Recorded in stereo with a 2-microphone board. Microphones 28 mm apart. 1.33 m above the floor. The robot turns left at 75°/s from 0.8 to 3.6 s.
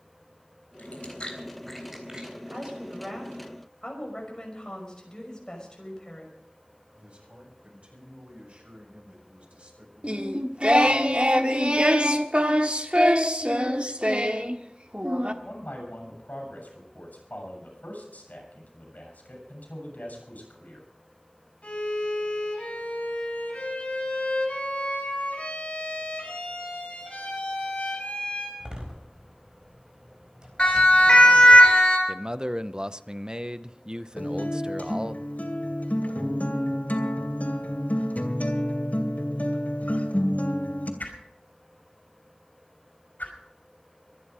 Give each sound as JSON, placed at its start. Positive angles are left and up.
{"t": 0.8, "sound": "chewing", "side_deg": 70, "distance_m": 3.5}
{"t": 2.5, "sound": "a woman speaking", "azimuth_deg": -120, "distance_m": 5.5}
{"t": 6.9, "sound": "a man speaking", "side_deg": -55, "distance_m": 6.5}
{"t": 10.0, "sound": "singing", "side_deg": -45, "distance_m": 1.3}
{"t": 15.4, "sound": "a man speaking", "side_deg": 70, "distance_m": 8.0}
{"t": 21.6, "sound": "a violin", "side_deg": 45, "distance_m": 6.0}
{"t": 28.6, "sound": "a door slam", "side_deg": -30, "distance_m": 4.0}
{"t": 30.6, "sound": "a siren", "side_deg": 40, "distance_m": 5.5}
{"t": 32.1, "sound": "a man speaking", "side_deg": -30, "distance_m": 0.7}
{"t": 34.2, "sound": "a guitar", "side_deg": 70, "distance_m": 2.5}
{"t": 41.0, "sound": "a whoosh", "side_deg": 80, "distance_m": 5.0}